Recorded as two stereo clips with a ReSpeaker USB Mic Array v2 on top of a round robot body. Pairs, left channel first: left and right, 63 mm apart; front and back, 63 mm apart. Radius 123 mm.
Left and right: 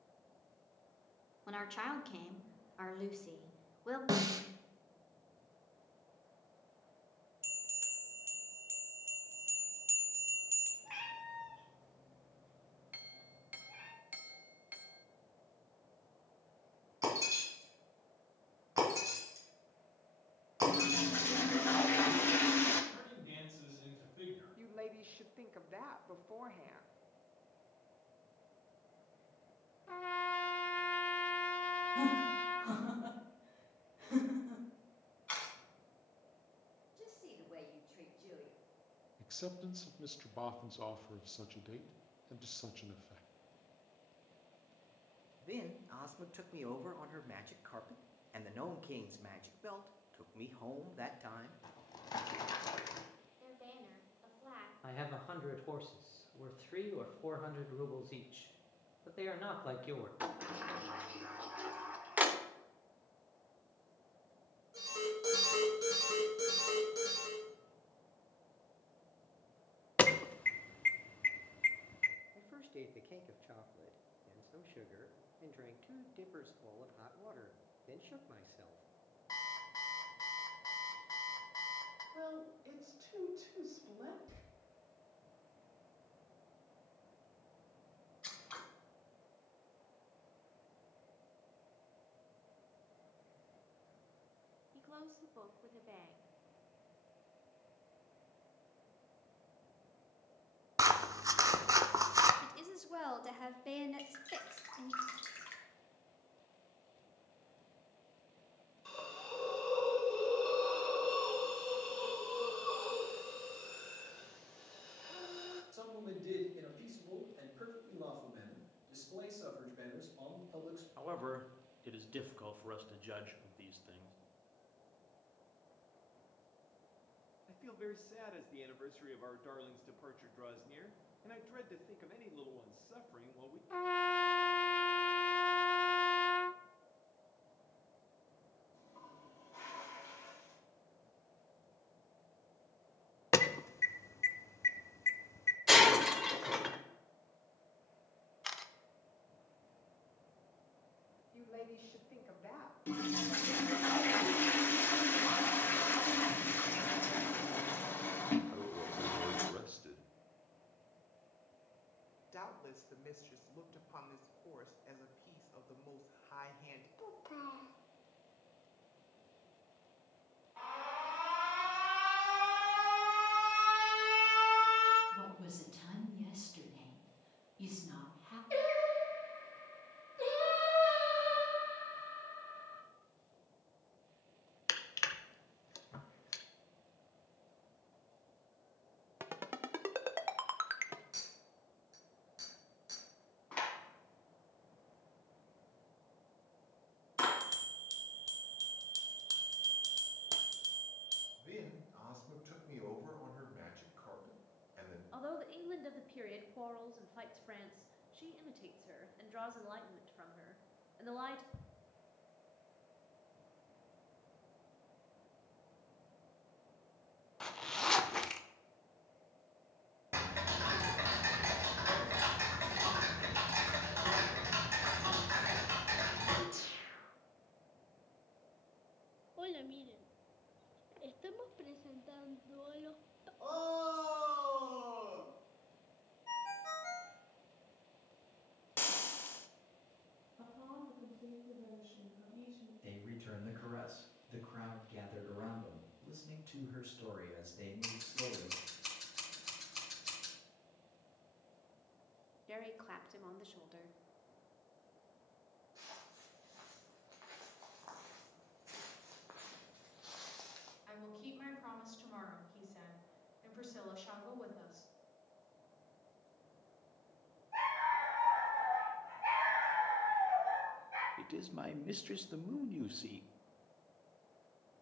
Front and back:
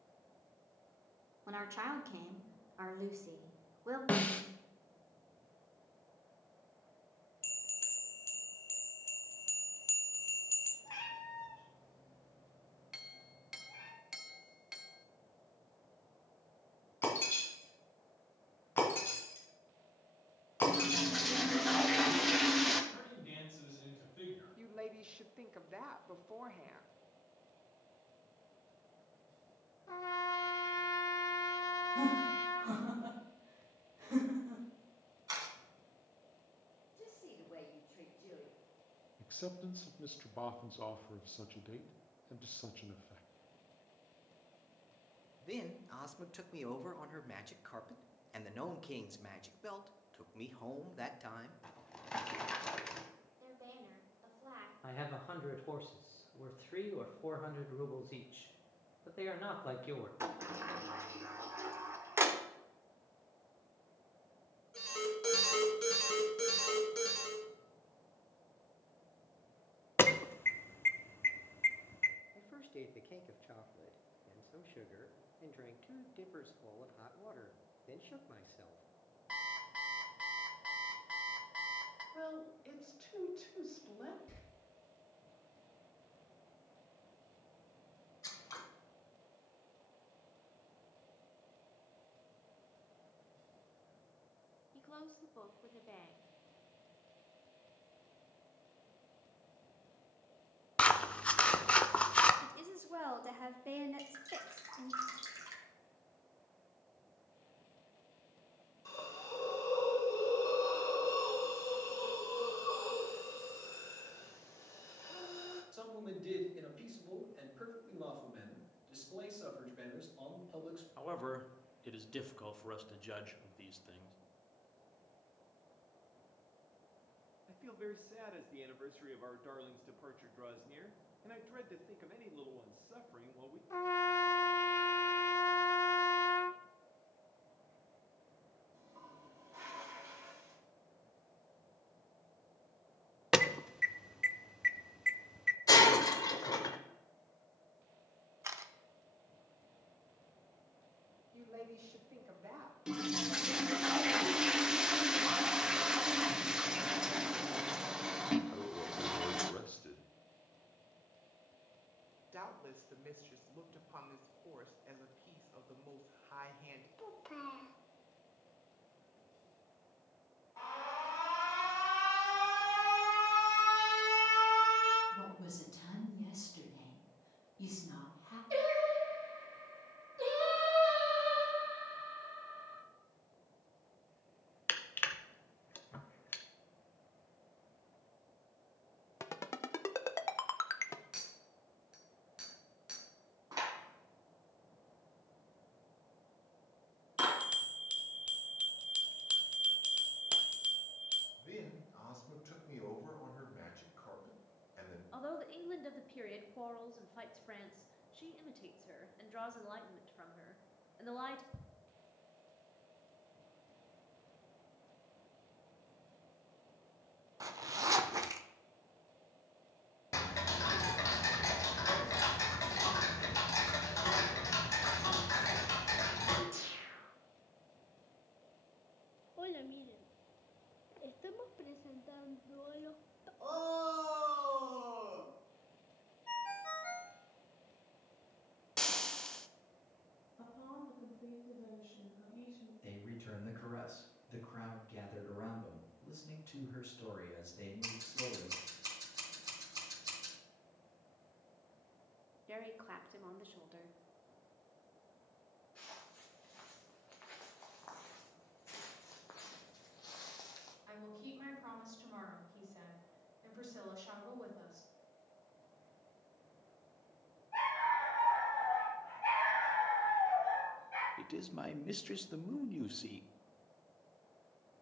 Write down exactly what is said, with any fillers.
When our child came, our Lucy, we'll turning dances into figure. You ladies should think of that beforehand. Just see the way you treat Julia. Acceptance of Mister Bothan's offer of such a date and to such an effect. Then Ozma took me over on her magic carpet, and the Gnome King's magic belt took me home that time. Their banner, a flag. I have a hundred horses, worth three or four hundred rubles each, but they are not like yours. I first ate the cake of chocolate and some sugar and drank two dippers full of hot water, then shook myself. Well, it's too, too splendid. He closed the book with a bang. It is as well to have bayonets fixed and... Some women did, in a peaceable and perfectly lawful manner, display suffrage banners on the public... However, it is difficult for us to judge of these things. I feel very sad as the anniversary of our darling's departure draws near, and I dread to think of any little ones suffering while we... You ladies should think of that. Arrested. Doubtless the mistress looked upon this horse as a piece of the most high-handed... Papa. What was a ton yesterday is not half... Then Ozma took me over on her magic carpet, and then... Although the England of the period quarrels and fights France, she imitates her and draws enlightenment from her. And the light... Hola, miren. Estamos presentando a los... ¡Oh! Upon the complete devotion of each... They returned the caress. The crowd gathered around them, listening to her story as they moved slowly. Jerry clapped him on the shoulder. I will keep my promise tomorrow, he said, and Priscilla shall go with us. It is my mistress the moon, you see.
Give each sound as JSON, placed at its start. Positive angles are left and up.
{"t": 1.5, "sound": "a woman speaking", "azimuth_deg": 170, "distance_m": 1.4}
{"t": 4.1, "sound": "a snare drum", "azimuth_deg": -70, "distance_m": 0.7}
{"t": 7.4, "sound": "a bell", "azimuth_deg": -45, "distance_m": 0.8}
{"t": 10.8, "sound": "a cat meowing", "azimuth_deg": -10, "distance_m": 1.8}
{"t": 12.9, "sound": "a clink", "azimuth_deg": -105, "distance_m": 0.8}
{"t": 17.0, "sound": "breaking glass", "azimuth_deg": -55, "distance_m": 2.5}
{"t": 20.6, "sound": "a toilet flushing", "azimuth_deg": 90, "distance_m": 1.5}
{"t": 22.9, "sound": "a man speaking", "azimuth_deg": -60, "distance_m": 4.0}
{"t": 24.6, "sound": "a woman speaking", "azimuth_deg": -120, "distance_m": 1.0}
{"t": 29.9, "sound": "a trumpet", "azimuth_deg": 25, "distance_m": 0.7}
{"t": 31.9, "sound": "laughter", "azimuth_deg": -145, "distance_m": 2.5}
{"t": 35.3, "sound": "a camera shutter", "azimuth_deg": 155, "distance_m": 2.5}
{"t": 37.0, "sound": "a woman speaking", "azimuth_deg": -15, "distance_m": 1.7}
{"t": 39.2, "sound": "a man speaking", "azimuth_deg": 15, "distance_m": 0.9}
{"t": 45.4, "sound": "a man speaking", "azimuth_deg": -85, "distance_m": 1.0}
{"t": 51.6, "sound": "a drawer", "azimuth_deg": 80, "distance_m": 0.6}
{"t": 53.4, "sound": "a woman speaking", "azimuth_deg": -150, "distance_m": 2.0}
{"t": 54.8, "sound": "a man speaking", "azimuth_deg": 35, "distance_m": 1.1}
{"t": 60.2, "sound": "a sliding door", "azimuth_deg": -145, "distance_m": 1.0}
{"t": 64.7, "sound": "an alarm", "azimuth_deg": -80, "distance_m": 3.5}
{"t": 70.0, "sound": "an alarm", "azimuth_deg": 35, "distance_m": 0.7}
{"t": 72.3, "sound": "a man speaking", "azimuth_deg": -45, "distance_m": 1.0}
{"t": 79.3, "sound": "an alarm clock", "azimuth_deg": 110, "distance_m": 1.4}
{"t": 82.1, "sound": "a woman speaking", "azimuth_deg": -80, "distance_m": 2.5}
{"t": 84.3, "sound": "a door slam", "azimuth_deg": -65, "distance_m": 4.0}
{"t": 88.2, "sound": "scissors", "azimuth_deg": 20, "distance_m": 1.6}
{"t": 94.7, "sound": "a woman speaking", "azimuth_deg": -55, "distance_m": 1.1}
{"t": 100.8, "sound": "scissors", "azimuth_deg": -70, "distance_m": 0.6}
{"t": 102.4, "sound": "a woman speaking", "azimuth_deg": -165, "distance_m": 1.2}
{"t": 104.0, "sound": "dripping", "azimuth_deg": 155, "distance_m": 1.7}
{"t": 108.8, "sound": "a hiss", "azimuth_deg": 10, "distance_m": 2.0}
{"t": 115.7, "sound": "a man speaking", "azimuth_deg": -105, "distance_m": 3.5}
{"t": 121.0, "sound": "a man speaking", "azimuth_deg": -75, "distance_m": 1.1}
{"t": 127.5, "sound": "a man speaking", "azimuth_deg": 140, "distance_m": 0.8}
{"t": 133.7, "sound": "a trumpet", "azimuth_deg": 25, "distance_m": 0.5}
{"t": 138.7, "sound": "a toilet flushing", "azimuth_deg": 135, "distance_m": 2.5}
{"t": 143.3, "sound": "an alarm", "azimuth_deg": 100, "distance_m": 0.6}
{"t": 145.7, "sound": "breaking glass", "azimuth_deg": -5, "distance_m": 0.9}
{"t": 148.4, "sound": "a camera shutter", "azimuth_deg": 175, "distance_m": 0.9}
{"t": 151.3, "sound": "a woman speaking", "azimuth_deg": 150, "distance_m": 2.5}
{"t": 152.9, "sound": "a toilet flushing", "azimuth_deg": 110, "distance_m": 0.7}
{"t": 158.5, "sound": "a man speaking", "azimuth_deg": -45, "distance_m": 1.1}
{"t": 162.3, "sound": "a woman speaking", "azimuth_deg": 130, "distance_m": 1.5}
{"t": 167.0, "sound": "a child speaking", "azimuth_deg": 80, "distance_m": 1.1}
{"t": 170.6, "sound": "an alarm", "azimuth_deg": -30, "distance_m": 3.0}
{"t": 175.1, "sound": "a woman speaking", "azimuth_deg": -15, "distance_m": 4.0}
{"t": 178.5, "sound": "singing", "azimuth_deg": 145, "distance_m": 2.0}
{"t": 184.7, "sound": "crushing", "azimuth_deg": 55, "distance_m": 0.7}
{"t": 189.2, "sound": "a ringtone", "azimuth_deg": -40, "distance_m": 0.5}
{"t": 191.1, "sound": "a clink", "azimuth_deg": -105, "distance_m": 2.0}
{"t": 193.5, "sound": "a clap", "azimuth_deg": 160, "distance_m": 3.0}
{"t": 197.2, "sound": "a bell", "azimuth_deg": -110, "distance_m": 0.7}
{"t": 201.4, "sound": "a man speaking", "azimuth_deg": -40, "distance_m": 3.0}
{"t": 205.1, "sound": "a woman speaking", "azimuth_deg": -55, "distance_m": 1.1}
{"t": 211.5, "sound": "ticking", "azimuth_deg": 150, "distance_m": 1.2}
{"t": 217.4, "sound": "a zipper", "azimuth_deg": 170, "distance_m": 0.8}
{"t": 220.1, "sound": "ticking", "azimuth_deg": -40, "distance_m": 0.8}
{"t": 226.5, "sound": "a whoosh", "azimuth_deg": -135, "distance_m": 3.0}
{"t": 229.4, "sound": "a child speaking", "azimuth_deg": -25, "distance_m": 0.6}
{"t": 233.4, "sound": "a shout", "azimuth_deg": -145, "distance_m": 3.0}
{"t": 236.3, "sound": "a ringtone", "azimuth_deg": 60, "distance_m": 0.9}
{"t": 238.8, "sound": "frying", "azimuth_deg": 75, "distance_m": 0.8}
{"t": 240.4, "sound": "a woman speaking", "azimuth_deg": -55, "distance_m": 5.0}
{"t": 242.8, "sound": "a man speaking", "azimuth_deg": -45, "distance_m": 4.5}
{"t": 247.8, "sound": "scissors", "azimuth_deg": -175, "distance_m": 4.0}
{"t": 252.5, "sound": "a woman speaking", "azimuth_deg": -155, "distance_m": 1.3}
{"t": 255.8, "sound": "footsteps", "azimuth_deg": -70, "distance_m": 4.5}
{"t": 260.9, "sound": "a woman speaking", "azimuth_deg": -175, "distance_m": 4.0}
{"t": 267.5, "sound": "a dog barking", "azimuth_deg": -50, "distance_m": 4.0}
{"t": 271.2, "sound": "a man speaking", "azimuth_deg": -65, "distance_m": 0.8}